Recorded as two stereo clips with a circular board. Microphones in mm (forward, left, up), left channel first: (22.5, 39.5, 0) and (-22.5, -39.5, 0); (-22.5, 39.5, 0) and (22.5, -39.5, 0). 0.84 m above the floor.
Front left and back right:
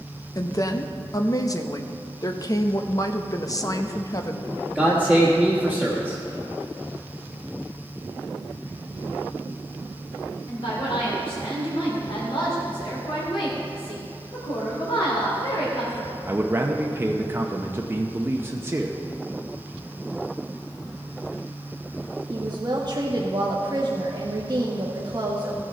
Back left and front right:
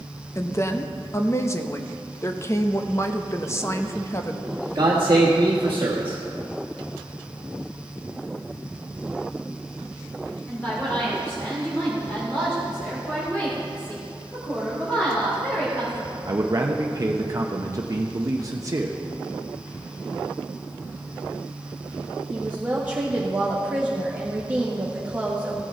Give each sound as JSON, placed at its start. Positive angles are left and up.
{"t": 0.3, "sound": "a woman speaking", "azimuth_deg": 80, "distance_m": 0.7}
{"t": 4.8, "sound": "a man speaking", "azimuth_deg": -20, "distance_m": 1.5}
{"t": 10.5, "sound": "a woman speaking", "azimuth_deg": 50, "distance_m": 2.5}
{"t": 16.3, "sound": "a man speaking", "azimuth_deg": -70, "distance_m": 0.7}
{"t": 22.3, "sound": "a woman speaking", "azimuth_deg": -125, "distance_m": 1.2}